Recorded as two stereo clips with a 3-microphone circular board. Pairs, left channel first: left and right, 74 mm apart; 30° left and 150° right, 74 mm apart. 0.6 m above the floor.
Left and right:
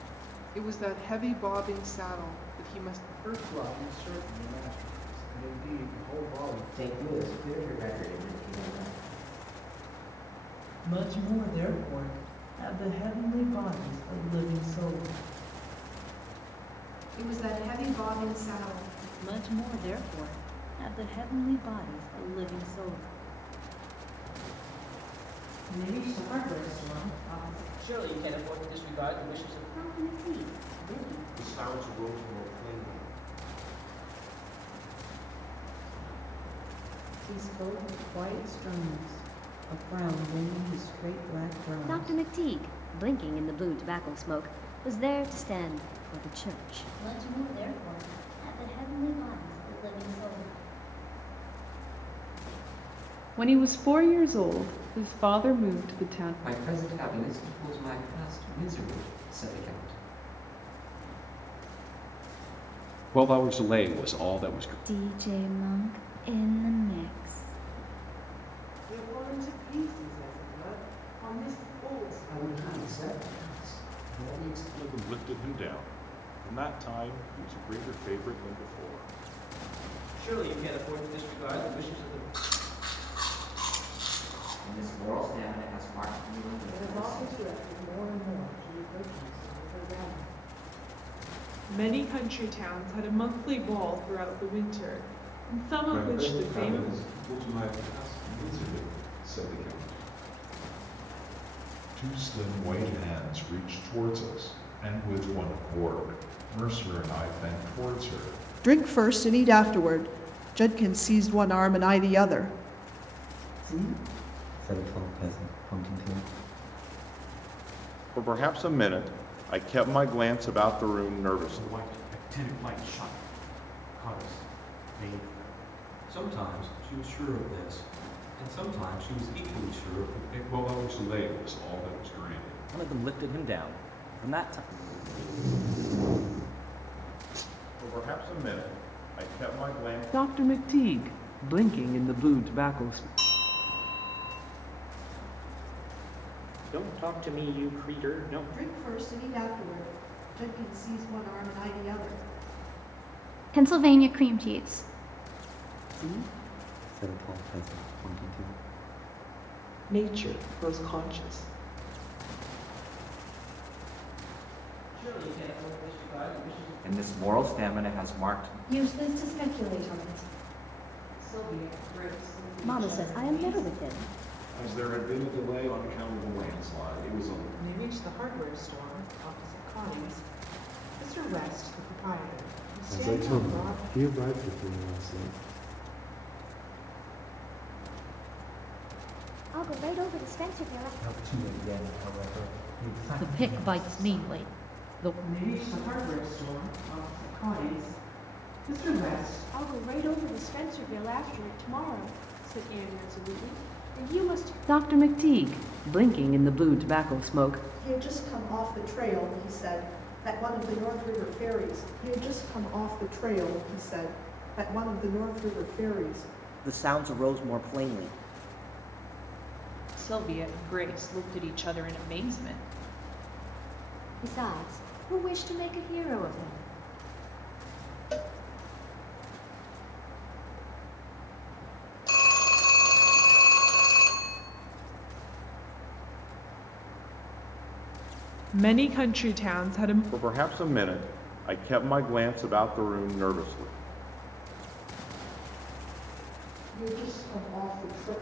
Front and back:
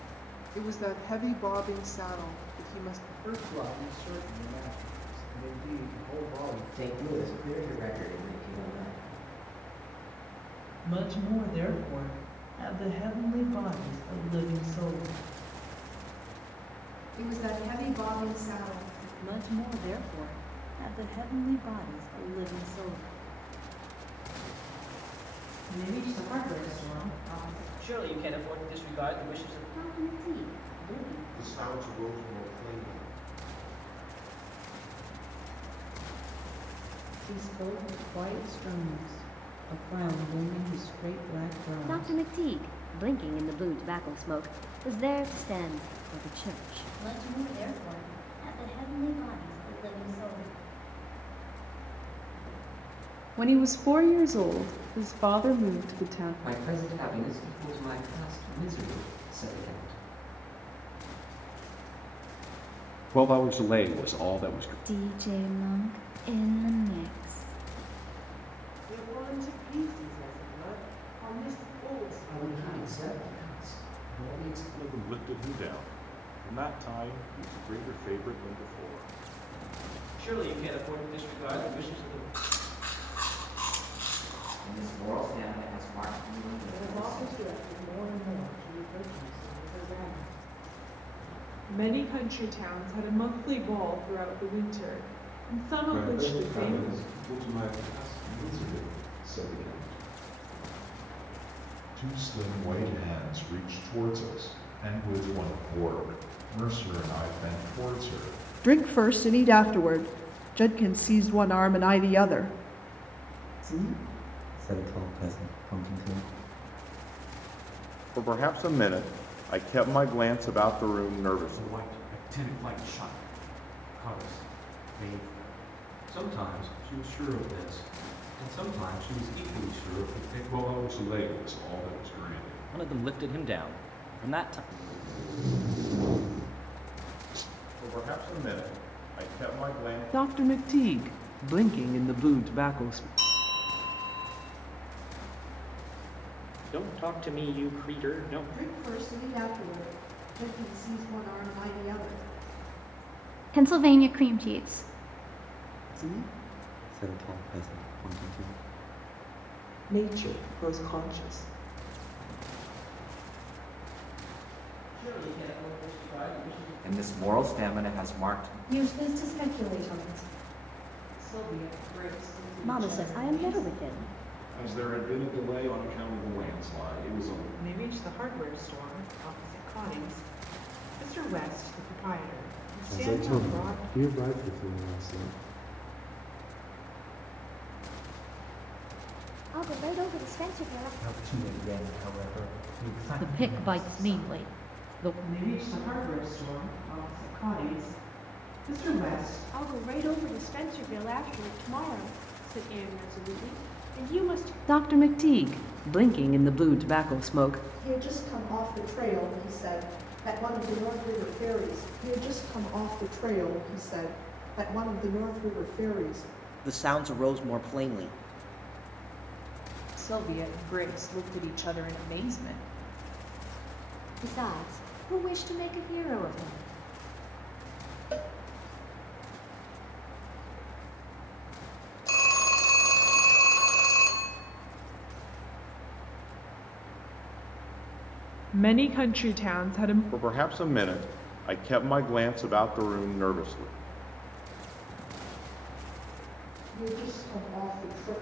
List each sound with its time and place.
0.6 s a woman speaking: 15° left, 0.8 m
3.1 s a man speaking: 165° right, 2 m
6.8 s a man speaking: 160° left, 7.5 m
10.8 s a woman speaking: 130° left, 3.5 m
17.2 s a woman speaking: 170° right, 6.5 m
19.2 s a woman speaking: 165° left, 1.0 m
25.7 s a woman speaking: 145° left, 3.5 m
27.8 s a man speaking: 95° right, 3 m
29.7 s a woman speaking: straight behind, 6 m
31.3 s a man speaking: 170° right, 5.5 m
37.3 s a woman speaking: 130° right, 2.5 m
41.9 s a woman speaking: 165° left, 0.6 m
47.0 s a woman speaking: 120° left, 3.5 m
53.4 s a woman speaking: 145° right, 0.8 m
56.4 s a man speaking: 175° right, 4.5 m
63.1 s a man speaking: 20° left, 0.9 m
64.8 s a woman speaking: 115° right, 0.6 m
68.9 s a woman speaking: 145° left, 6 m
72.3 s a man speaking: 165° left, 6 m
74.7 s a man speaking: 165° left, 1.3 m
80.2 s a man speaking: 140° left, 6.5 m
82.3 s chewing: 95° left, 2.5 m
84.6 s a man speaking: 175° left, 7.5 m
86.7 s a woman speaking: 140° right, 1.9 m
91.7 s a woman speaking: 175° right, 2 m
95.9 s a man speaking: 175° left, 7.5 m
102.0 s a man speaking: 170° right, 4 m
108.6 s a woman speaking: 5° left, 0.6 m
113.6 s a man speaking: 160° left, 2.5 m
118.2 s a man speaking: straight ahead, 0.7 m
121.5 s a man speaking: 165° left, 5 m
126.1 s a man speaking: straight behind, 7 m
130.5 s a man speaking: 175° left, 5 m
132.7 s a man speaking: 85° right, 0.8 m
134.7 s tape being pulled: 130° right, 0.7 m
137.8 s a man speaking: 155° left, 3.5 m
140.1 s a woman speaking: 70° left, 0.6 m
143.2 s a bell: 175° left, 4.5 m
146.7 s a man speaking: 40° right, 1.5 m
148.5 s a woman speaking: 170° right, 4.5 m
153.5 s a woman speaking: 125° right, 0.6 m
156.0 s a man speaking: 140° left, 0.9 m
159.9 s a woman speaking: 10° left, 1.8 m
164.9 s a man speaking: 170° right, 5 m
166.8 s a man speaking: 130° right, 1.5 m
168.7 s a woman speaking: 155° left, 3.5 m
171.2 s a woman speaking: 155° left, 4 m
172.6 s a woman speaking: 145° left, 0.9 m
174.6 s a man speaking: 150° left, 4 m
177.6 s a woman speaking: 90° right, 2 m
182.9 s a man speaking: 50° left, 1.1 m
189.5 s a woman speaking: 125° right, 1.0 m
191.0 s a man speaking: 110° right, 2.5 m
193.2 s a man speaking: 135° right, 0.7 m
195.2 s a woman speaking: 145° left, 4.5 m
199.5 s a woman speaking: 95° left, 1.7 m
204.7 s a woman speaking: 40° right, 0.7 m
207.8 s a woman speaking: 175° right, 7 m
212.0 s a woman speaking: 150° right, 2.5 m
216.7 s a man speaking: 75° right, 0.7 m
220.0 s a woman speaking: 25° left, 1.2 m
224.2 s a woman speaking: 60° left, 1.5 m
228.1 s a cowbell: 170° left, 0.7 m
232.1 s a phone ringing: 70° left, 1.7 m
238.5 s a woman speaking: 15° left, 0.5 m
240.1 s a man speaking: 40° right, 0.8 m
246.7 s a woman speaking: 160° left, 5 m